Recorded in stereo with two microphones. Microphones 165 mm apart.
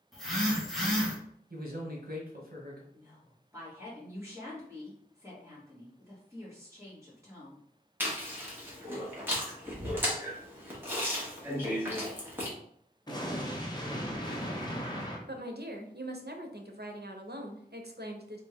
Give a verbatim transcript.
He was only grateful for her... No, by heaven, you shan't be, said Anthony, with a fierce change of tone. And Jason. But my dear, you must never think of riding out alone, exclaimed the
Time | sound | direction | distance
0.1 | a phone buzzing | centre (ahead or behind) | 1.1 m
1.5 | a man speaking | 65° right (ahead or behind) | 1.3 m
2.9 | a woman speaking | 20° right (ahead or behind) | 1.9 m
8.0 | chewing | 15° right (ahead or behind) | 1.1 m
13.1 | an explosion | 25° left (ahead or behind) | 0.8 m
15.3 | a woman speaking | 85° right | 0.6 m